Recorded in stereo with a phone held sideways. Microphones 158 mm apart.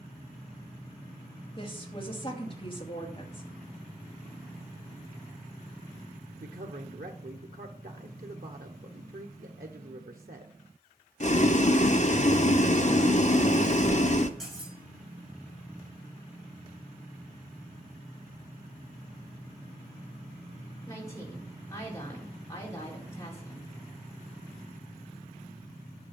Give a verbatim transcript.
This was a second piece of ordnance. Recovering directly, the cart dived to the bottom where he breathed the edge of the river set. nineteen. Iodine. Iodide of potassium.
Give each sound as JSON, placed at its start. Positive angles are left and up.
{"t": 1.6, "sound": "a woman speaking", "side_deg": 35, "distance_m": 2.0}
{"t": 6.4, "sound": "a man speaking", "side_deg": -70, "distance_m": 1.0}
{"t": 11.2, "sound": "boiling", "side_deg": 50, "distance_m": 0.7}
{"t": 14.4, "sound": "cutlery clinking", "side_deg": 0, "distance_m": 5.5}
{"t": 20.9, "sound": "a woman speaking", "side_deg": 20, "distance_m": 4.0}